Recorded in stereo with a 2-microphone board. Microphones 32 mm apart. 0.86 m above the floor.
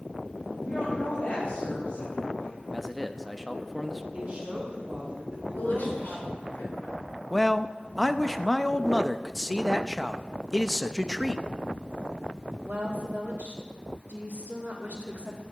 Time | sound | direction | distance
0.6 | a woman speaking | 70° left (ahead or behind) | 5.5 m
2.7 | a man speaking | centre (ahead or behind) | 0.9 m
4.1 | a woman speaking | 30° right (ahead or behind) | 5 m
5.6 | a woman speaking | 80° left | 3.5 m
7.3 | a man speaking | 5° left (ahead or behind) | 0.6 m
12.6 | a woman speaking | 70° right (ahead or behind) | 2.5 m